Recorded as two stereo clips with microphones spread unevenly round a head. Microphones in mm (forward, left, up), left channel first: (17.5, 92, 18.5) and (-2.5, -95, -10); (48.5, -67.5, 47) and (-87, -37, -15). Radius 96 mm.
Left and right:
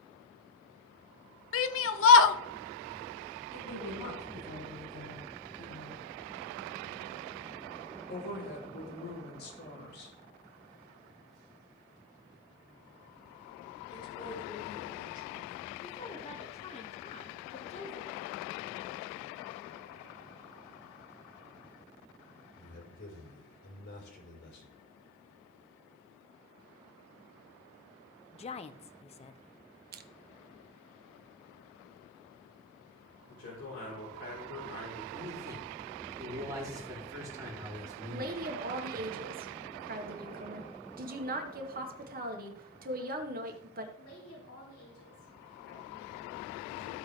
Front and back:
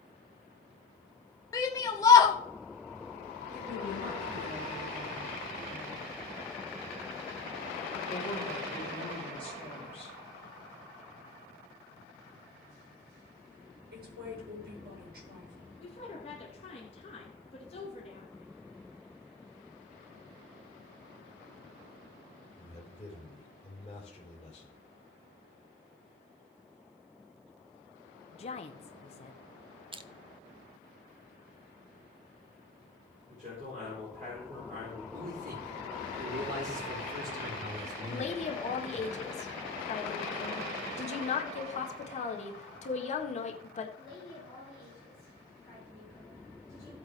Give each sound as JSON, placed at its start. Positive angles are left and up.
{"t": 1.5, "sound": "a shout", "azimuth_deg": 60, "distance_m": 0.9}
{"t": 3.5, "sound": "a woman speaking", "azimuth_deg": 95, "distance_m": 6.5}
{"t": 8.1, "sound": "a woman speaking", "azimuth_deg": 45, "distance_m": 3.0}
{"t": 13.9, "sound": "a woman speaking", "azimuth_deg": 150, "distance_m": 5.5}
{"t": 15.8, "sound": "a woman speaking", "azimuth_deg": 30, "distance_m": 1.7}
{"t": 22.6, "sound": "a man speaking", "azimuth_deg": 55, "distance_m": 4.5}
{"t": 28.3, "sound": "a woman speaking", "azimuth_deg": 30, "distance_m": 0.7}
{"t": 29.9, "sound": "crushing", "azimuth_deg": -140, "distance_m": 0.7}
{"t": 33.3, "sound": "a man speaking", "azimuth_deg": 110, "distance_m": 4.0}
{"t": 35.1, "sound": "a man speaking", "azimuth_deg": -170, "distance_m": 4.5}
{"t": 38.1, "sound": "a woman speaking", "azimuth_deg": -50, "distance_m": 1.7}
{"t": 44.0, "sound": "a woman speaking", "azimuth_deg": 70, "distance_m": 4.5}